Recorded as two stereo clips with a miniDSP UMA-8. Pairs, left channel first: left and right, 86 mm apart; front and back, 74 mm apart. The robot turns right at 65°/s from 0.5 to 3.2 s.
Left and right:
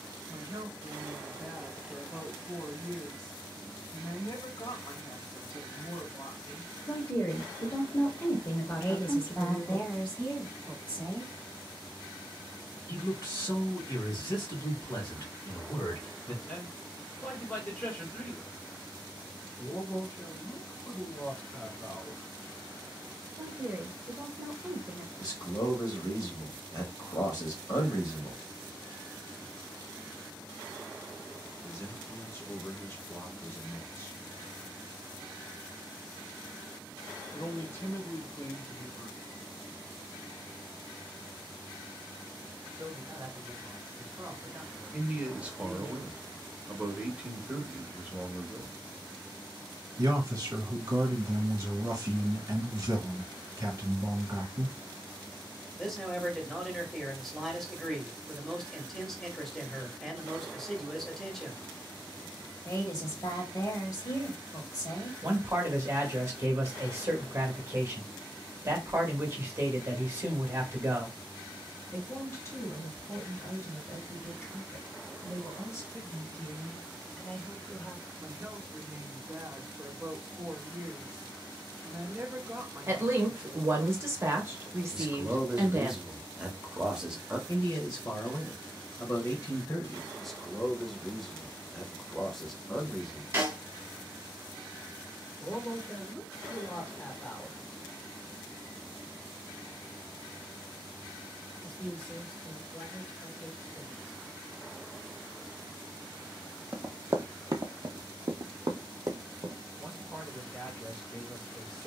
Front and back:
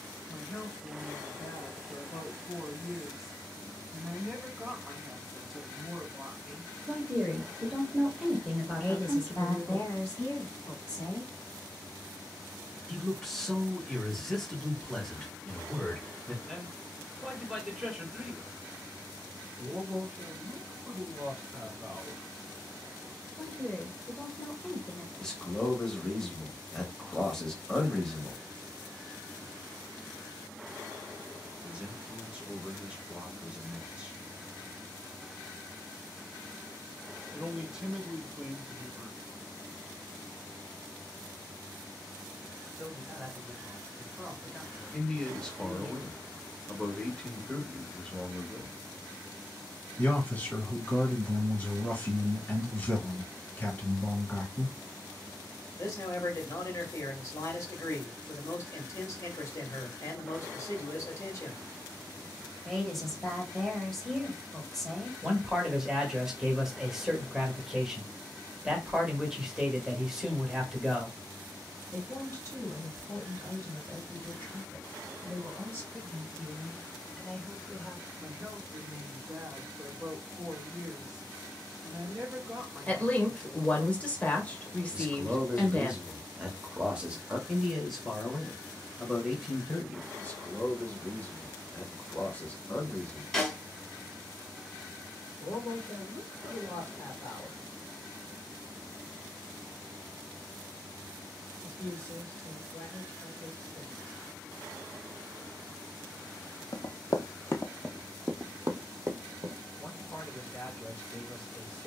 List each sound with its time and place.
0.3 s a woman speaking: 80° right, 1.2 m; by 6.7 s 95° left, 1.2 m
6.9 s a woman speaking: 100° left, 0.9 m
8.8 s a woman speaking: 35° left, 1.9 m
12.9 s a man speaking: 70° left, 1.5 m
16.5 s a man speaking: 90° left, 1.5 m
19.6 s a man speaking: 140° left, 1.6 m
23.4 s a woman speaking: 45° right, 1.0 m
25.2 s a man speaking: 75° left, 1.3 m
31.6 s a man speaking: 120° left, 1.2 m
37.3 s a man speaking: 110° left, 1.2 m
42.8 s a man speaking: 95° right, 1.4 m
44.9 s a man speaking: 55° right, 0.8 m
50.0 s a man speaking: 55° right, 1.3 m
55.8 s a man speaking: 5° left, 1.1 m
62.6 s a woman speaking: 85° left, 1.5 m
65.2 s a man speaking: 100° right, 1.1 m
71.9 s a woman speaking: 45° left, 2 m
75.9 s a woman speaking: 55° left, 1.0 m
78.2 s a woman speaking: 130° right, 1.1 m
82.9 s a woman speaking: 60° right, 1.0 m
84.9 s a man speaking: 150° right, 0.8 m
87.5 s a man speaking: 85° left, 1.1 m
90.2 s a man speaking: 10° left, 0.8 m
93.3 s a snare drum: 80° right, 1.4 m
95.4 s a man speaking: 40° left, 1.7 m
101.6 s a man speaking: 40° left, 1.7 m
106.7 s running footsteps: 20° right, 0.8 m; by 109.5 s 140° right, 1.0 m
109.8 s a man speaking: 35° left, 1.2 m